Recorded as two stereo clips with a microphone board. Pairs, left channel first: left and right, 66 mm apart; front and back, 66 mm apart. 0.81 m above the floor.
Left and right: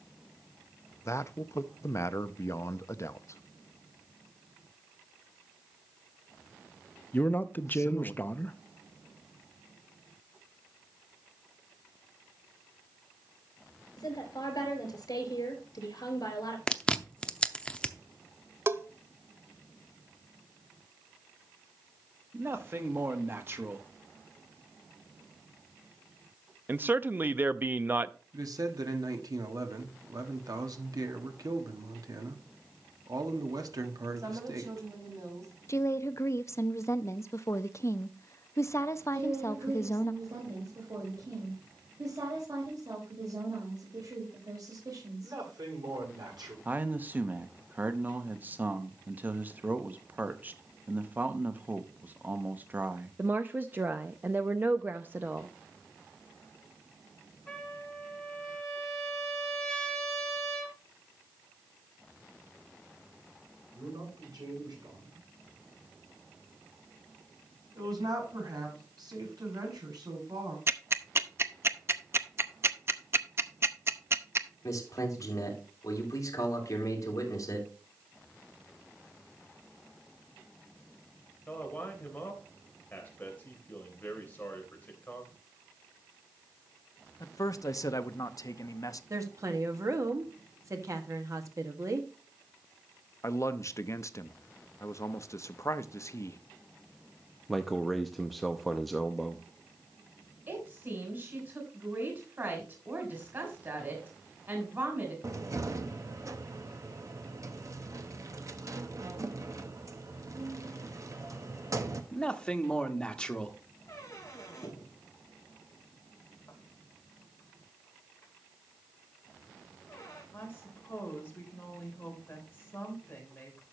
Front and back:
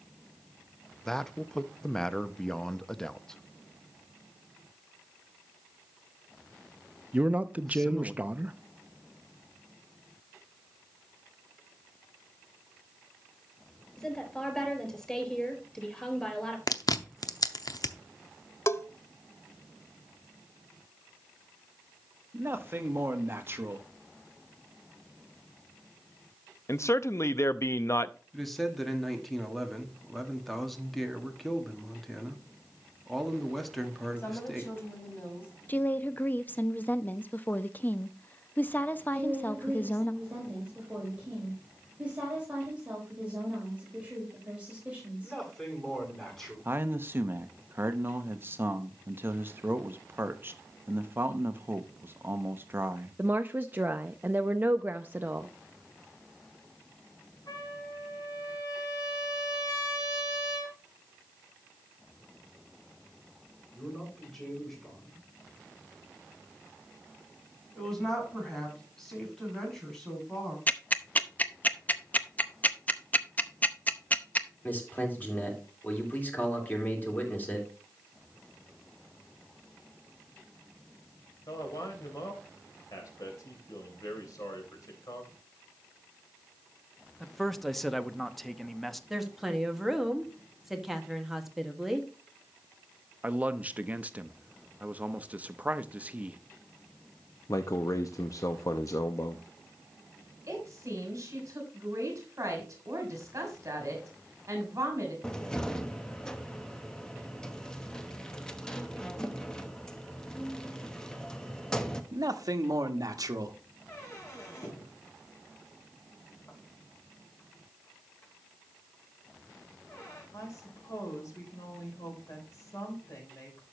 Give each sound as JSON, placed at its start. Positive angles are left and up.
{"t": 1.1, "sound": "a man speaking", "azimuth_deg": 75, "distance_m": 0.5}
{"t": 7.1, "sound": "a man speaking", "azimuth_deg": 125, "distance_m": 0.5}
{"t": 14.0, "sound": "a woman speaking", "azimuth_deg": 80, "distance_m": 3.5}
{"t": 16.7, "sound": "chewing", "azimuth_deg": 15, "distance_m": 0.6}
{"t": 18.7, "sound": "a bell", "azimuth_deg": -40, "distance_m": 0.6}
{"t": 22.3, "sound": "a man speaking", "azimuth_deg": -135, "distance_m": 1.2}
{"t": 26.7, "sound": "a man speaking", "azimuth_deg": -35, "distance_m": 0.6}
{"t": 28.3, "sound": "a man speaking", "azimuth_deg": -90, "distance_m": 1.4}
{"t": 34.2, "sound": "a woman speaking", "azimuth_deg": -60, "distance_m": 4.5}
{"t": 35.7, "sound": "a woman speaking", "azimuth_deg": 55, "distance_m": 0.6}
{"t": 39.1, "sound": "a woman speaking", "azimuth_deg": -110, "distance_m": 4.0}
{"t": 45.2, "sound": "a man speaking", "azimuth_deg": -85, "distance_m": 8.0}
{"t": 46.6, "sound": "a man speaking", "azimuth_deg": -140, "distance_m": 0.8}
{"t": 53.2, "sound": "a woman speaking", "azimuth_deg": -135, "distance_m": 0.5}
{"t": 57.5, "sound": "a trumpet", "azimuth_deg": 15, "distance_m": 4.5}
{"t": 63.7, "sound": "a man speaking", "azimuth_deg": -85, "distance_m": 8.0}
{"t": 67.8, "sound": "a woman speaking", "azimuth_deg": -85, "distance_m": 5.5}
{"t": 70.7, "sound": "ticking", "azimuth_deg": -55, "distance_m": 0.7}
{"t": 74.6, "sound": "a man speaking", "azimuth_deg": 60, "distance_m": 3.0}
{"t": 81.5, "sound": "a man speaking", "azimuth_deg": 25, "distance_m": 3.0}
{"t": 87.2, "sound": "a man speaking", "azimuth_deg": 85, "distance_m": 0.7}
{"t": 89.1, "sound": "a woman speaking", "azimuth_deg": -95, "distance_m": 1.5}
{"t": 93.2, "sound": "a man speaking", "azimuth_deg": 115, "distance_m": 0.7}
{"t": 97.5, "sound": "a man speaking", "azimuth_deg": 0, "distance_m": 0.6}
{"t": 100.5, "sound": "a woman speaking", "azimuth_deg": -140, "distance_m": 3.0}
{"t": 105.2, "sound": "a cupboard door", "azimuth_deg": -80, "distance_m": 1.0}
{"t": 112.1, "sound": "a man speaking", "azimuth_deg": 165, "distance_m": 1.0}
{"t": 113.9, "sound": "a squeak", "azimuth_deg": 45, "distance_m": 3.0}
{"t": 120.3, "sound": "a woman speaking", "azimuth_deg": 30, "distance_m": 4.0}